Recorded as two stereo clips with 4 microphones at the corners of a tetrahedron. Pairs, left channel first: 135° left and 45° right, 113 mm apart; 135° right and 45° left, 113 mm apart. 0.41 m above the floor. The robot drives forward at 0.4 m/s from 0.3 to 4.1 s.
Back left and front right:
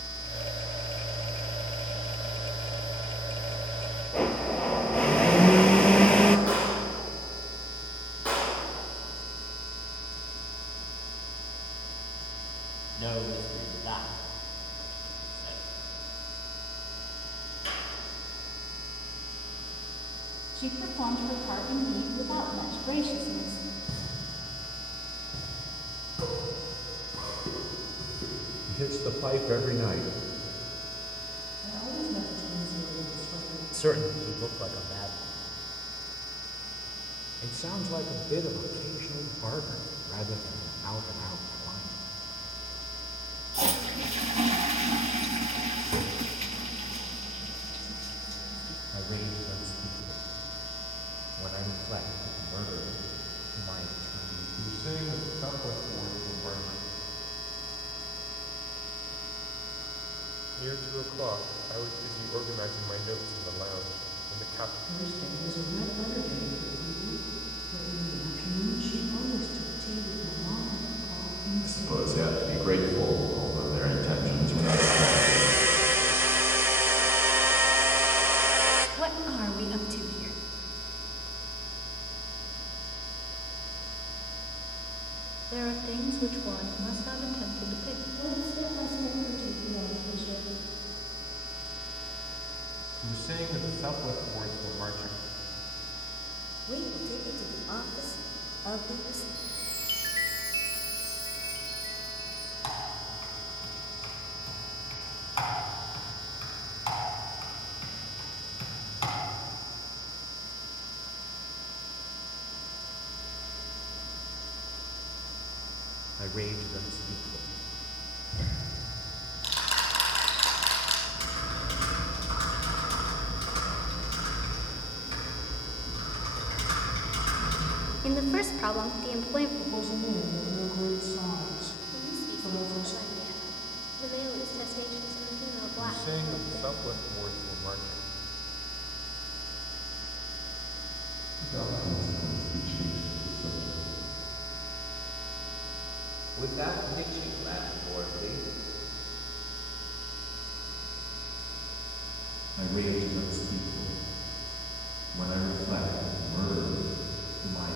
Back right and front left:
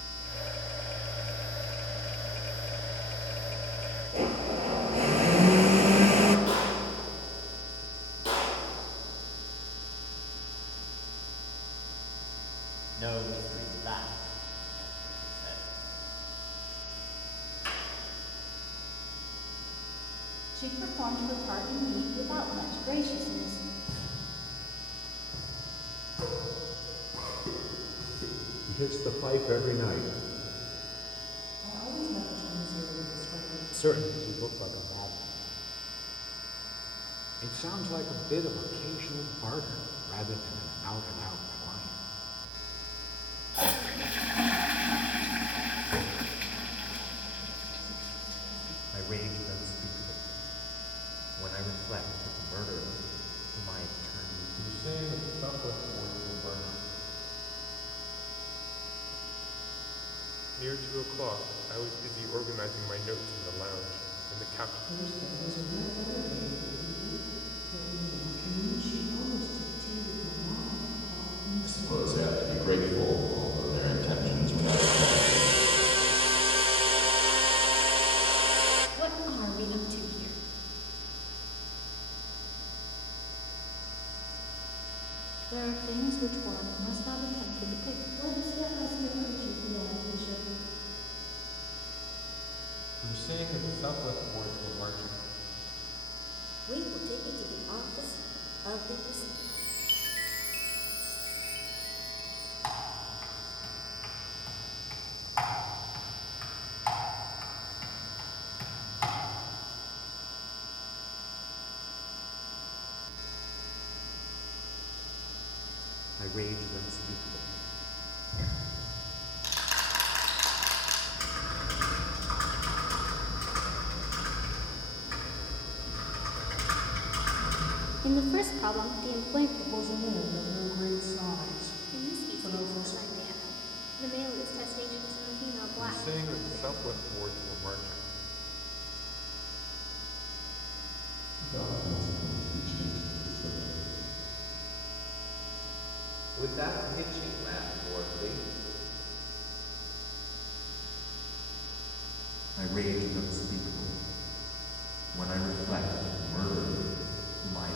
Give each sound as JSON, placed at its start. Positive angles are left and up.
{"t": 4.1, "sound": "a blender", "azimuth_deg": 55, "distance_m": 1.2}
{"t": 6.5, "sound": "a gunshot", "azimuth_deg": -150, "distance_m": 4.5}
{"t": 13.0, "sound": "a man speaking", "azimuth_deg": 95, "distance_m": 2.5}
{"t": 17.6, "sound": "a clap", "azimuth_deg": 155, "distance_m": 3.5}
{"t": 20.6, "sound": "a woman speaking", "azimuth_deg": 100, "distance_m": 2.5}
{"t": 23.9, "sound": "a pop", "azimuth_deg": 0, "distance_m": 4.5}
{"t": 28.7, "sound": "a man speaking", "azimuth_deg": -100, "distance_m": 1.2}
{"t": 31.6, "sound": "a woman speaking", "azimuth_deg": 0, "distance_m": 5.0}
{"t": 33.7, "sound": "a man speaking", "azimuth_deg": -145, "distance_m": 1.1}
{"t": 37.4, "sound": "a man speaking", "azimuth_deg": 160, "distance_m": 1.2}
{"t": 43.5, "sound": "a toilet flushing", "azimuth_deg": -35, "distance_m": 0.6}
{"t": 48.9, "sound": "a man speaking", "azimuth_deg": -65, "distance_m": 1.7}
{"t": 54.6, "sound": "a man speaking", "azimuth_deg": 65, "distance_m": 1.9}
{"t": 60.6, "sound": "a man speaking", "azimuth_deg": -25, "distance_m": 1.1}
{"t": 64.9, "sound": "a woman speaking", "azimuth_deg": -140, "distance_m": 3.5}
{"t": 71.6, "sound": "a man speaking", "azimuth_deg": -105, "distance_m": 4.0}
{"t": 74.6, "sound": "a blender", "azimuth_deg": 20, "distance_m": 0.7}
{"t": 79.0, "sound": "a woman speaking", "azimuth_deg": -135, "distance_m": 1.9}
{"t": 85.5, "sound": "a woman speaking", "azimuth_deg": -115, "distance_m": 1.5}
{"t": 88.2, "sound": "a woman speaking", "azimuth_deg": 170, "distance_m": 5.0}
{"t": 93.0, "sound": "a man speaking", "azimuth_deg": -110, "distance_m": 2.0}
{"t": 96.7, "sound": "a woman speaking", "azimuth_deg": 80, "distance_m": 1.6}
{"t": 99.3, "sound": "a chime", "azimuth_deg": 5, "distance_m": 1.2}
{"t": 102.6, "sound": "typing on a keyboard", "azimuth_deg": 155, "distance_m": 3.5}
{"t": 116.2, "sound": "a man speaking", "azimuth_deg": -110, "distance_m": 1.1}
{"t": 118.3, "sound": "ticking", "azimuth_deg": 110, "distance_m": 3.0}
{"t": 121.1, "sound": "typing on a keyboard", "azimuth_deg": -20, "distance_m": 6.0}
{"t": 128.0, "sound": "a woman speaking", "azimuth_deg": 50, "distance_m": 1.0}
{"t": 129.6, "sound": "a woman speaking", "azimuth_deg": 110, "distance_m": 3.0}
{"t": 131.9, "sound": "a woman speaking", "azimuth_deg": 105, "distance_m": 1.7}
{"t": 135.8, "sound": "a man speaking", "azimuth_deg": -15, "distance_m": 1.1}
{"t": 141.4, "sound": "a man speaking", "azimuth_deg": -145, "distance_m": 6.0}
{"t": 146.4, "sound": "a man speaking", "azimuth_deg": 0, "distance_m": 2.0}
{"t": 152.6, "sound": "a man speaking", "azimuth_deg": -65, "distance_m": 4.5}